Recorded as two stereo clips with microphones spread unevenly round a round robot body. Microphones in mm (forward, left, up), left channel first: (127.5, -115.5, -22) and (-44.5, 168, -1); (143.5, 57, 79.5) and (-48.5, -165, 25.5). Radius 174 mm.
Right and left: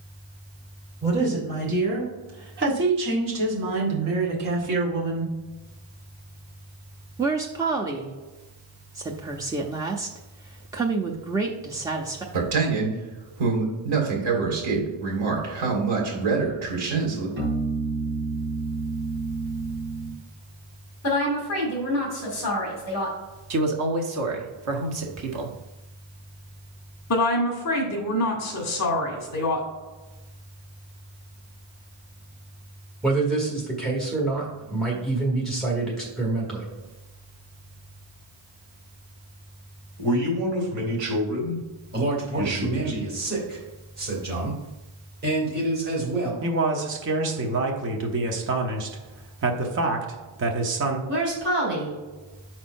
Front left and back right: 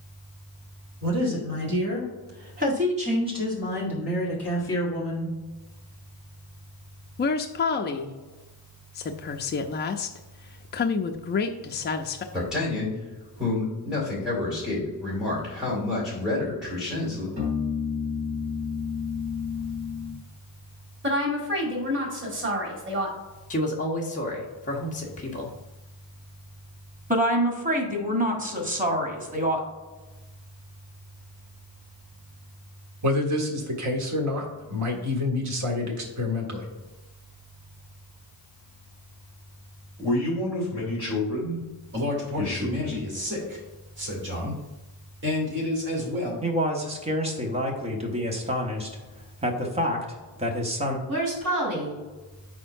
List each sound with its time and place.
1.0 s a woman speaking: 165° right, 2.5 m; by 5.3 s 115° left, 1.5 m
7.2 s a woman speaking: 50° left, 0.5 m
12.3 s a man speaking: 145° left, 3 m
17.4 s a piano: straight behind, 3.5 m
21.0 s a woman speaking: 100° right, 2 m
23.5 s a man speaking: 115° left, 1.5 m
27.1 s a woman speaking: 85° right, 1.5 m
33.0 s a man speaking: 145° right, 1.4 m
40.0 s a man speaking: 150° left, 3.5 m
41.9 s a man speaking: 175° right, 2.5 m
46.4 s a man speaking: 175° left, 1.0 m
51.1 s a woman speaking: straight behind, 2.5 m